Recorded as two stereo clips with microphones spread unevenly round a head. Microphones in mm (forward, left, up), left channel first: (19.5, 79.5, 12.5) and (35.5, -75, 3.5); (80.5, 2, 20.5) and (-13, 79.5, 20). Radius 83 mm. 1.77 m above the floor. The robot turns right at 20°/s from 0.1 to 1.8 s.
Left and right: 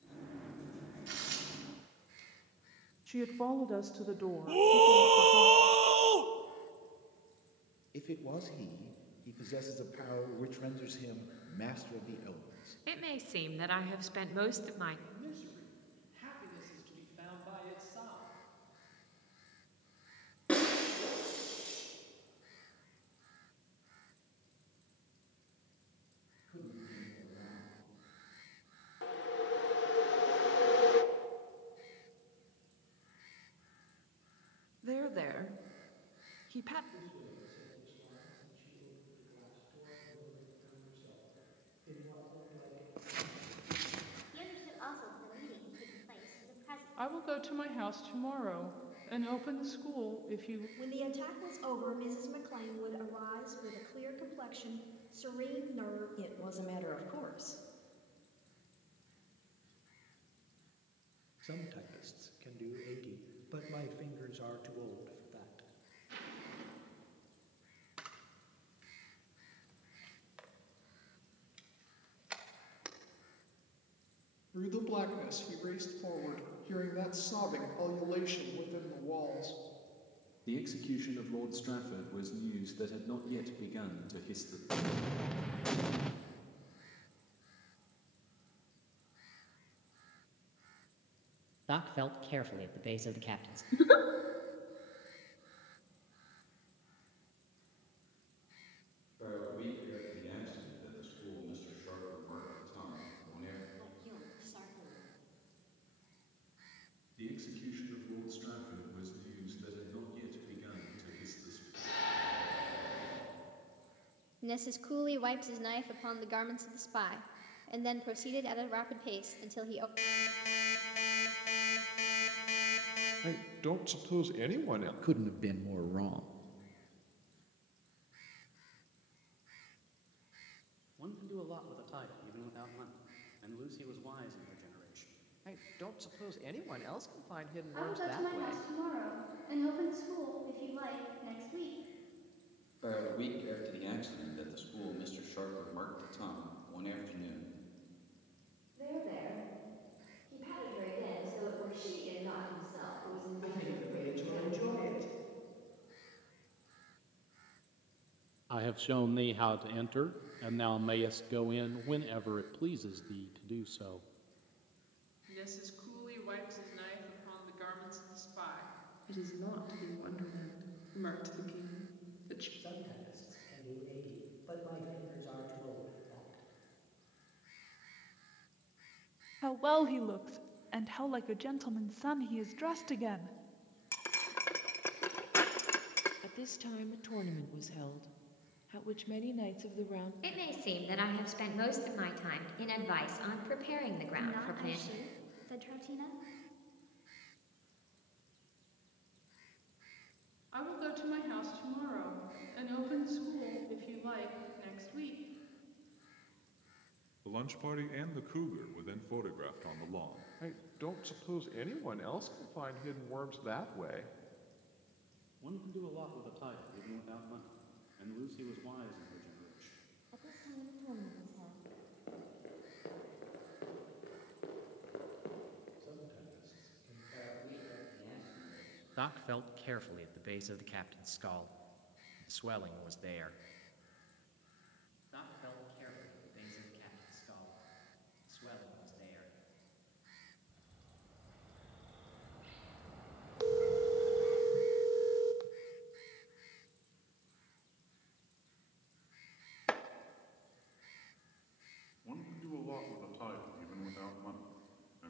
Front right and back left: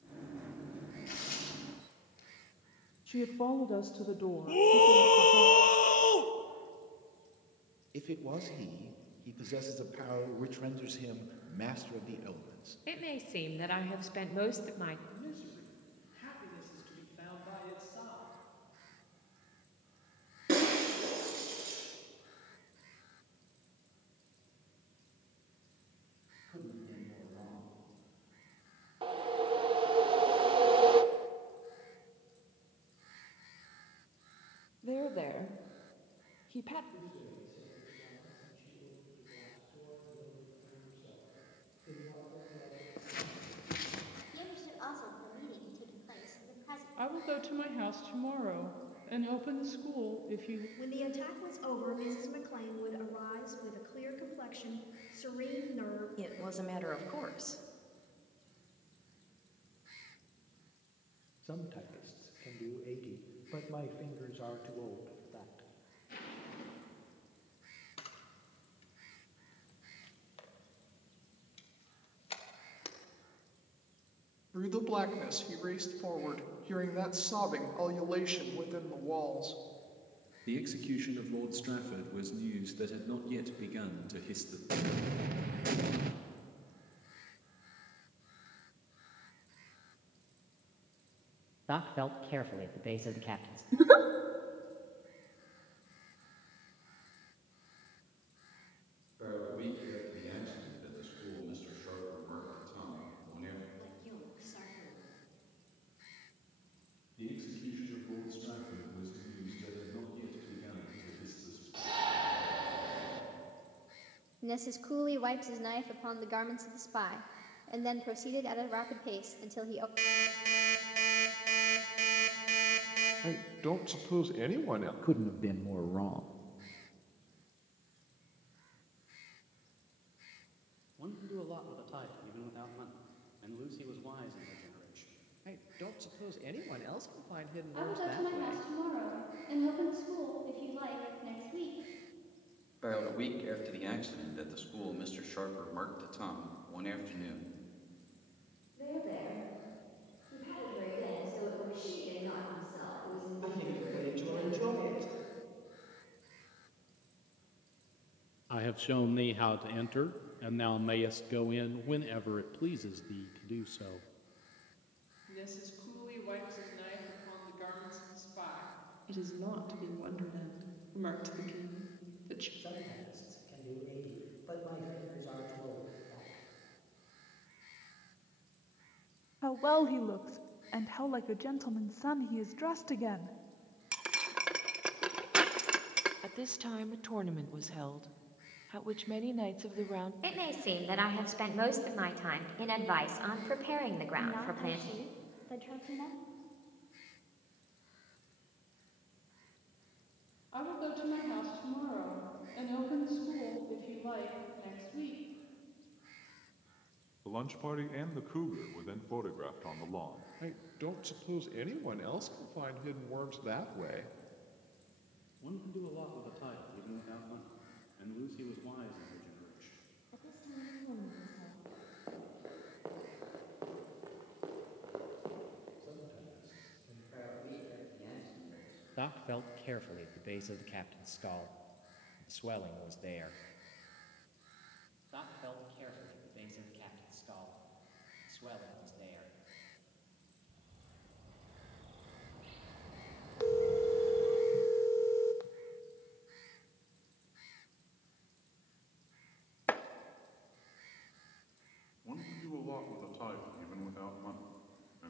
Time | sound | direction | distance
1.1 | tearing paper | 80° right | 4 m
3.1 | a woman speaking | 5° left | 1.0 m
4.5 | a scream | 35° right | 1.1 m
7.9 | a man speaking | 140° left | 1.8 m
12.9 | a woman speaking | 85° right | 1.2 m
15.1 | a man speaking | 45° right | 3.5 m
20.5 | breaking glass | straight behind | 6.5 m
26.5 | a man speaking | 85° left | 8.5 m
29.0 | a whoosh | 95° left | 0.7 m
34.8 | a woman speaking | 100° right | 1.0 m
36.9 | a man speaking | 80° right | 7 m
43.0 | scissors | 55° right | 1.7 m
44.3 | a woman speaking | 20° left | 4.5 m
47.0 | a woman speaking | 175° right | 1.4 m
50.8 | a woman speaking | 30° right | 2 m
56.2 | a woman speaking | 45° left | 3 m
61.4 | a man speaking | 120° right | 2 m
66.1 | a zipper | 75° right | 3.5 m
68.0 | a camera shutter | straight ahead | 1.9 m
74.5 | a woman speaking | 60° left | 3 m
80.5 | a man speaking | 165° left | 2 m
84.7 | an explosion | straight behind | 0.9 m
91.7 | a man speaking | 140° right | 1.0 m
93.7 | a giggle | 75° left | 0.8 m
99.2 | a man speaking | 145° left | 7.5 m
103.8 | a woman speaking | 25° right | 5 m
107.2 | a man speaking | 100° right | 8 m
111.7 | a shout | 95° left | 5 m
114.4 | a woman speaking | 150° right | 0.9 m
120.0 | an alarm clock | 140° left | 3 m
123.2 | a man speaking | 135° right | 1.2 m
125.0 | a man speaking | 115° right | 0.9 m
131.0 | a man speaking | 155° right | 2 m
135.4 | a man speaking | 175° right | 1.3 m
137.7 | a woman speaking | 160° right | 4 m
142.8 | a man speaking | 45° left | 4 m
148.8 | a woman speaking | 50° right | 6 m
153.4 | a woman speaking | 95° left | 7.5 m
158.5 | a man speaking | 25° right | 0.6 m
165.3 | a woman speaking | 85° right | 3.5 m
169.1 | a woman speaking | 125° left | 3.5 m
172.6 | a man speaking | 25° left | 10 m
179.4 | a woman speaking | 10° left | 0.7 m
183.9 | cutlery clinking | 75° left | 0.8 m
186.2 | a woman speaking | 60° left | 1.1 m
190.2 | a woman speaking | 70° left | 2.5 m
194.2 | a woman speaking | 120° right | 2.5 m
200.5 | a woman speaking | 105° right | 4.5 m
207.2 | a man speaking | 125° right | 1.1 m
210.4 | a man speaking | 175° left | 1.2 m
215.4 | a man speaking | 35° right | 1.8 m
220.1 | a woman speaking | 30° right | 2.5 m
221.7 | running footsteps | 75° left | 7 m
225.8 | a man speaking | 155° right | 9 m
227.1 | a man speaking | 30° left | 9.5 m
229.0 | a man speaking | 85° right | 0.9 m
235.1 | a man speaking | 100° left | 4 m
240.5 | a bird | 165° right | 3 m
243.4 | a phone ringing | 55° right | 0.6 m
249.7 | chopping | 25° left | 0.8 m
252.0 | a man speaking | 25° left | 4 m